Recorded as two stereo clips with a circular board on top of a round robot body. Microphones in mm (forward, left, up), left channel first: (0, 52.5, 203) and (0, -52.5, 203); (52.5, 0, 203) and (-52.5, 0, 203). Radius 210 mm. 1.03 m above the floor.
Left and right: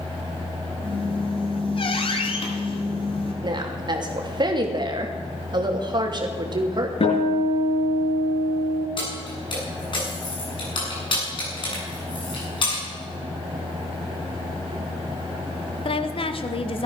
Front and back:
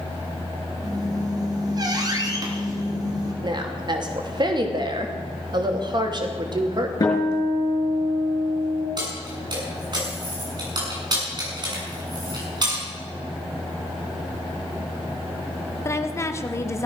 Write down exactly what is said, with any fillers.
Now, as for Fanny there, a little hardship would do her. But I was naturally designed.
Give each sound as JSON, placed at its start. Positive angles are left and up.
{"t": 0.8, "sound": "a squeak", "azimuth_deg": 125, "distance_m": 2.0}
{"t": 3.4, "sound": "a woman speaking", "azimuth_deg": -135, "distance_m": 3.0}
{"t": 7.0, "sound": "a guitar", "azimuth_deg": 60, "distance_m": 6.0}
{"t": 9.0, "sound": "keys jangling", "azimuth_deg": 130, "distance_m": 7.5}
{"t": 15.8, "sound": "a woman speaking", "azimuth_deg": 65, "distance_m": 1.7}